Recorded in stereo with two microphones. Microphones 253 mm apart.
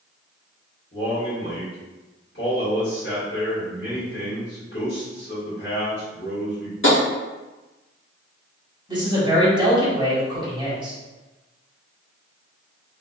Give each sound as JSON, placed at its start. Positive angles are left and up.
{"t": 0.9, "sound": "a man speaking", "side_deg": 45, "distance_m": 2.0}
{"t": 6.8, "sound": "tapping", "side_deg": 55, "distance_m": 1.1}
{"t": 8.9, "sound": "a man speaking", "side_deg": -15, "distance_m": 1.5}